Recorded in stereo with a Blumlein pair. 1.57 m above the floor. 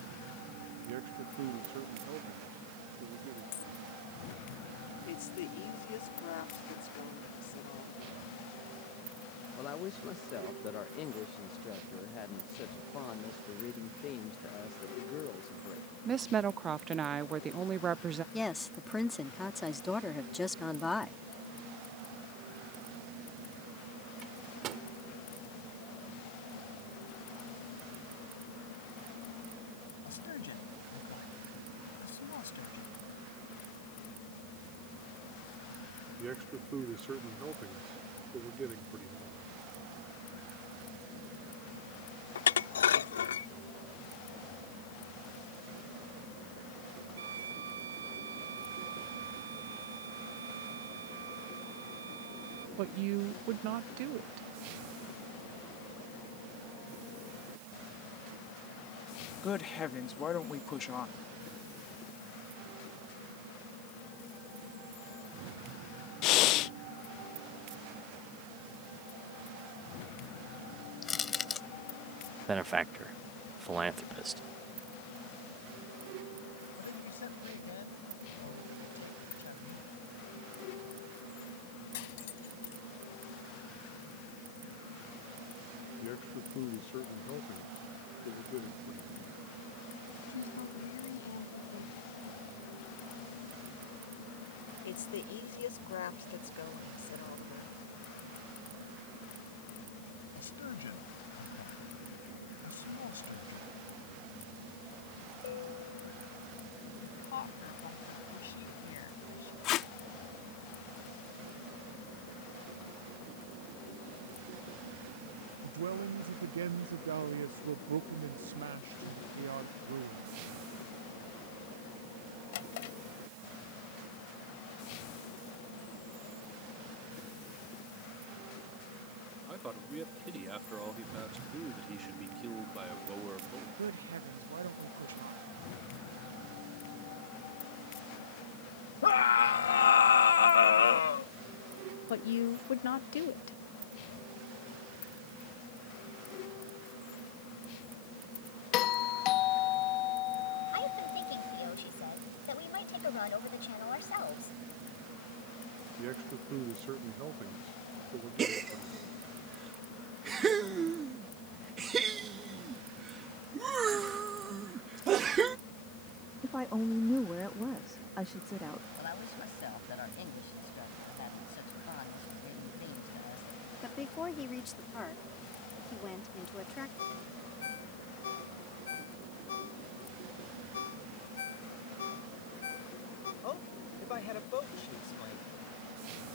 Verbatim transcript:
The extra food is certainly helping us. So we get it. It's the easiest craft that's going to sit on. Well, I wish myself that our English instructor hadn't such a fondness for reading themes to us that the girls have read. Miss Meadowcroft and I were the only representatives. Yes, the prince and Katsai's daughter have just gone by. The extra food is certainly helping us, but we're getting pretty hungry. But you would not do it. Good heavens, why don't we push on? Benefactor, philanthropist. The extra food is certainly helping us, but we're getting pretty hungry. It's the easiest graft that's going, said Oliver. A sturgeon. A small sturgeon. Hawker, but sheep here. The dwellings of the gens of Darius were broken and smashed in the chaotic ruins. I thought it would be a pity after all he passed through that he should be killed by a bow or a bolt. Good heavens, why don't we push on? Ah! But you would not do it. I've been thinking, Kiyoshi said, that we might take a run over the channel ourselves. The extra food is certainly helping us, but we're getting it. If I only knew where it was, I should sit out. Well, I wish myself that our English instructor hadn't such a fondness for reading themes to us. But before he reached the park, he went into a track. Oh, if I had a boat, she explained.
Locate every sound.
0.8 s a man speaking: 55° right; by 4.1 s 50° right
3.5 s a dropped coin: 50° left
5.0 s a woman speaking: 55° left
9.6 s a woman speaking: 35° left
16.1 s a woman speaking: 25° right
18.3 s a woman speaking: 10° left
24.2 s a microwave: 35° right
30.1 s a man speaking: 65° left
36.2 s a man speaking: 20° right
42.4 s dishes clattering: 65° left
47.2 s a violin: 65° right
52.8 s a woman speaking: 45° right
59.4 s a woman speaking: 25° left
66.2 s breathing: 40° left
71.0 s crushing: 15° left
72.5 s a man speaking: 15° right
76.8 s a man speaking: 65° left
81.9 s cutlery clinking: 50° left
86.0 s a man speaking: 45° left
90.3 s a woman speaking: 65° left
94.8 s a woman speaking: 60° left
100.3 s a man speaking: 70° left
105.4 s a bell: 60° left
107.0 s a woman speaking: 65° left
109.6 s tape being pulled: 35° left
115.6 s a man speaking: 65° right
122.5 s a drawer: 55° left
129.4 s a man speaking: 15° right
133.8 s a woman speaking: 70° right
139.0 s a scream: 70° left
142.1 s a woman speaking: 60° left
148.7 s a doorbell: 35° left
150.7 s a woman speaking: 65° left
156.0 s a man speaking: 40° right
158.4 s a gasp: 20° right
165.1 s a sneeze: 30° right
166.4 s a woman speaking: straight ahead
169.0 s a woman speaking: 60° left
173.8 s a woman speaking: 15° left
177.0 s a ringtone: 65° left
183.4 s a man speaking: 45° left